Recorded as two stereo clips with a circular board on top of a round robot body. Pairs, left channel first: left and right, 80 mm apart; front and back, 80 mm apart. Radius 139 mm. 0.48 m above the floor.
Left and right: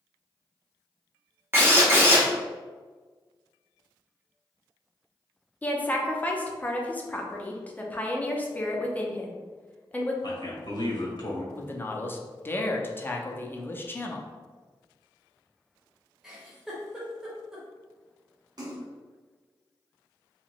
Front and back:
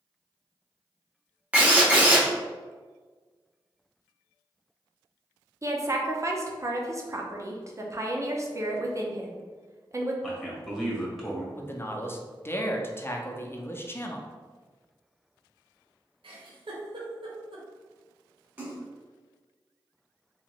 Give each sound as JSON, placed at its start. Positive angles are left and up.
{"t": 1.5, "sound": "a drill", "azimuth_deg": -125, "distance_m": 1.3}
{"t": 5.6, "sound": "a woman speaking", "azimuth_deg": 155, "distance_m": 0.9}
{"t": 10.2, "sound": "a man speaking", "azimuth_deg": 90, "distance_m": 1.9}
{"t": 11.6, "sound": "a man speaking", "azimuth_deg": 40, "distance_m": 0.8}
{"t": 16.2, "sound": "a giggle", "azimuth_deg": -175, "distance_m": 1.0}
{"t": 18.6, "sound": "a splash", "azimuth_deg": -120, "distance_m": 1.5}